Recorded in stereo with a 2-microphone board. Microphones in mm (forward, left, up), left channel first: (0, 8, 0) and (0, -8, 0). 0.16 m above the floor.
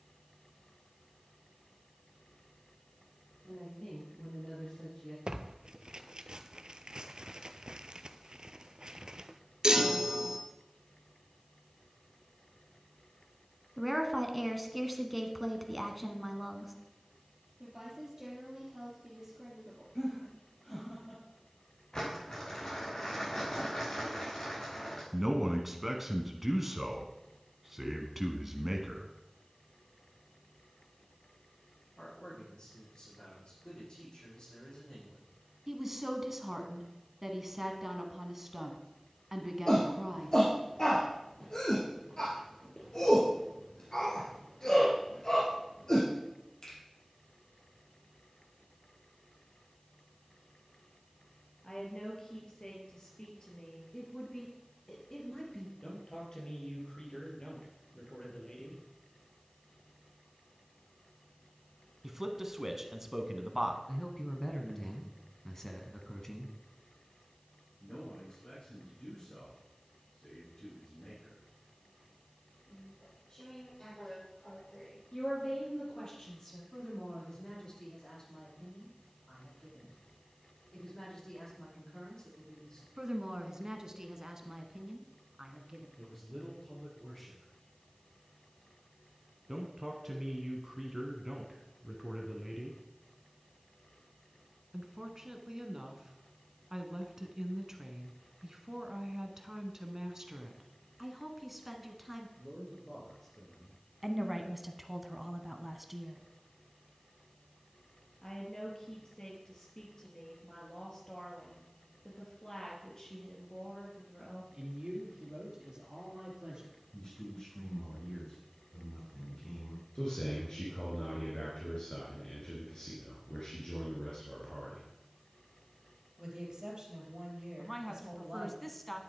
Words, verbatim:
And I think when another says yes. The rarefied air scarcely gave play to the action in my lungs. Devices generally held to be discreditable. No one expects him to do so, save to his maker. Our ordnance is about as good a teacher as there is in England. He was so disheartened that he sat down upon a stump and began to cry. I had no keepsake to speak to me. It would be... It, it might be... Don't talk to me, you creeter, don't, retorted the lady. He flipped a switch and spoke into the box. I hope you are better, madame, I said, approaching. No one expects him to do so, save to his maker. Chewing envelope part three. You are evading the question, sir. Furthermore, His Majesty has asked my opinion. I have given it. If His Majesty asks my concurrence, it will be the same. Furthermore, His Majesty has asked my opinion. I have given it. There was little public worship. Don't talk to me, you creeter, don't, retorted the lady. Unfortunately enough, I left it in the train before I had time to master it. I hope you spend your time... Learn the box, then. Edna Wright must have told her all about last year. I had no keepsake to speak to me, my lost darling, but the flag which she had embroidered with her own. And you, he wrote, it was all my pleasure. We stood straining our ears, but nothing came. So saying, she called Nadia back to her side and entered the casino, where she joined the rest of our party. With the exception of one year, my husband prefers this stuff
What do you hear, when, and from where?
3.4 s a woman speaking: 70° left (ahead or behind), 4.5 m
5.3 s tearing paper: 55° right (ahead or behind), 0.6 m
9.6 s a chime: 60° right (ahead or behind), 1.1 m
13.8 s a woman speaking: 5° right (ahead or behind), 1.3 m
17.6 s a woman speaking: 15° right (ahead or behind), 3.5 m
19.9 s laughter: 5° left (ahead or behind), 3.5 m
21.9 s crumpling: 75° left (ahead or behind), 5.5 m
25.1 s a man speaking: 15° right (ahead or behind), 1.1 m
32.0 s a man speaking: 65° left (ahead or behind), 6.5 m
35.7 s a woman speaking: 20° right (ahead or behind), 1.4 m
39.7 s a shout: 40° left (ahead or behind), 2.5 m
46.6 s a finger snap: 55° left (ahead or behind), 4.5 m
51.6 s a woman speaking: 55° left (ahead or behind), 3.5 m
53.9 s a woman speaking: 35° left (ahead or behind), 3.5 m
55.8 s a man speaking: 70° left (ahead or behind), 4 m
62.0 s a man speaking: 25° right (ahead or behind), 1.2 m
63.9 s a man speaking: 25° left (ahead or behind), 1.4 m
67.8 s a man speaking: 65° left (ahead or behind), 6 m
72.7 s chewing: 55° left (ahead or behind), 7 m
75.1 s a woman speaking: 45° left (ahead or behind), 4.5 m
76.7 s a woman speaking: 50° left (ahead or behind), 5.5 m
83.0 s a woman speaking: 40° right (ahead or behind), 1.3 m
86.0 s a man speaking: 20° left (ahead or behind), 5.5 m
89.5 s a man speaking: 15° right (ahead or behind), 1.2 m
94.7 s a woman speaking: 35° right (ahead or behind), 1.5 m
101.0 s a woman speaking: 10° right (ahead or behind), 1.5 m
102.4 s a man speaking: 30° left (ahead or behind), 4 m
104.0 s a woman speaking: 10° right (ahead or behind), 1.0 m
108.2 s a woman speaking: 35° left (ahead or behind), 4 m
114.5 s a man speaking: 45° right (ahead or behind), 2.5 m
116.9 s a man speaking: 45° left (ahead or behind), 6 m
120.0 s a man speaking: 60° left (ahead or behind), 3 m
126.2 s a woman speaking: 60° right (ahead or behind), 3.5 m
127.6 s a woman speaking: 10° left (ahead or behind), 1.1 m